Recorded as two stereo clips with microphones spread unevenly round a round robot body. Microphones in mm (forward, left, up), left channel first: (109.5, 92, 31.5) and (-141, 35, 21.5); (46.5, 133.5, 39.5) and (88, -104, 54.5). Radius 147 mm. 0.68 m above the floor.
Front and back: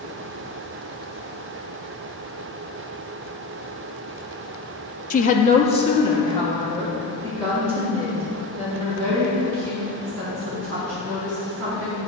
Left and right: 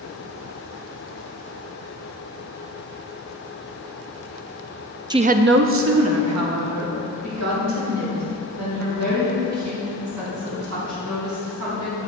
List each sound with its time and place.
5.1 s a woman speaking: 10° right, 0.5 m; by 12.0 s 70° right, 5.5 m